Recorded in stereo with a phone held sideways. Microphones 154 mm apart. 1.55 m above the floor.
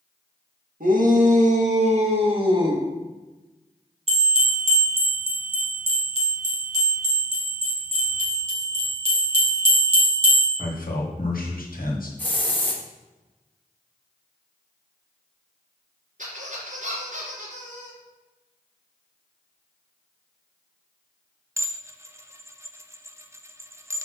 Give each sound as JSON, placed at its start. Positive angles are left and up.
{"t": 0.8, "sound": "a shout", "side_deg": -70, "distance_m": 1.6}
{"t": 4.1, "sound": "a bell", "side_deg": -45, "distance_m": 2.5}
{"t": 10.6, "sound": "a man speaking", "side_deg": 75, "distance_m": 1.7}
{"t": 12.2, "sound": "a hiss", "side_deg": 10, "distance_m": 1.3}
{"t": 16.2, "sound": "a squeak", "side_deg": -60, "distance_m": 3.0}
{"t": 21.6, "sound": "dishes clattering", "side_deg": -20, "distance_m": 0.5}